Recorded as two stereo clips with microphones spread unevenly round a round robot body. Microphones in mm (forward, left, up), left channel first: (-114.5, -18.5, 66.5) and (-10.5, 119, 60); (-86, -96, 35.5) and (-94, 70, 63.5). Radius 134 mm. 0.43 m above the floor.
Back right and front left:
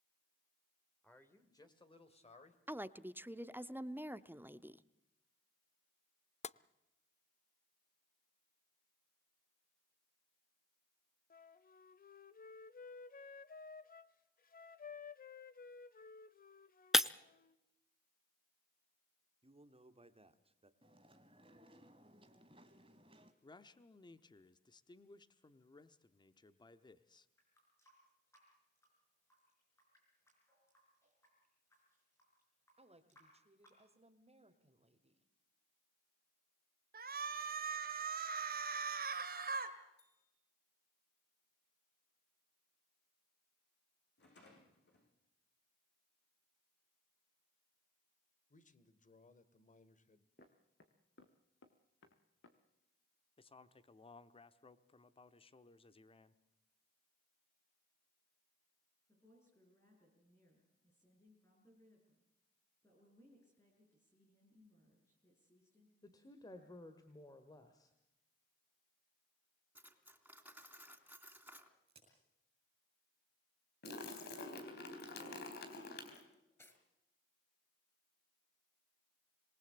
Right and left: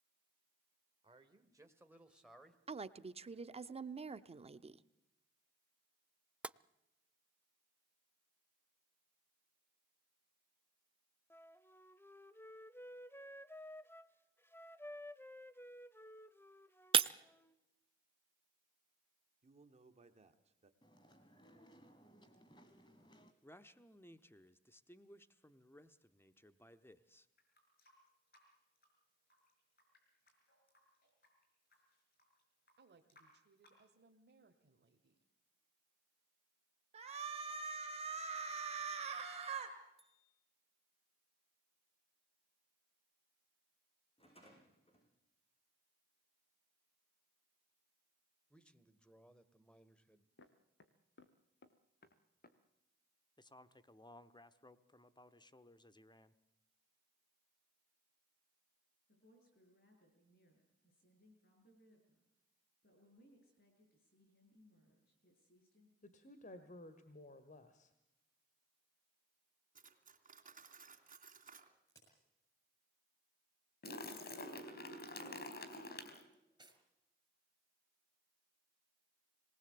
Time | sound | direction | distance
1.0 | a man speaking | 150° left | 2.5 m
2.7 | a woman speaking | 110° left | 0.9 m
6.4 | tapping | straight behind | 0.7 m
11.3 | a flute | 160° right | 1.1 m
16.9 | breaking glass | 140° left | 0.6 m
19.4 | a man speaking | 55° left | 1.6 m
20.8 | chewing | 15° right | 0.9 m
23.4 | a man speaking | 105° right | 0.9 m
27.4 | a running tap | 50° right | 5 m
32.8 | a woman speaking | 100° left | 2 m
36.9 | a shout | 30° left | 2.0 m
40.0 | a bell | straight behind | 8.5 m
44.2 | a rattle | 145° right | 8.5 m
48.5 | a man speaking | 165° right | 1.8 m
50.4 | footsteps | 70° right | 3 m
53.4 | a man speaking | 95° right | 1.1 m
59.1 | a woman speaking | 50° right | 8 m
66.0 | a woman speaking | 55° right | 1.5 m
69.8 | cutlery clinking | 135° left | 3 m
71.9 | a crack | 10° right | 7.5 m
73.8 | a splash | 95° right | 3.5 m
76.3 | cutlery clinking | 160° left | 4.5 m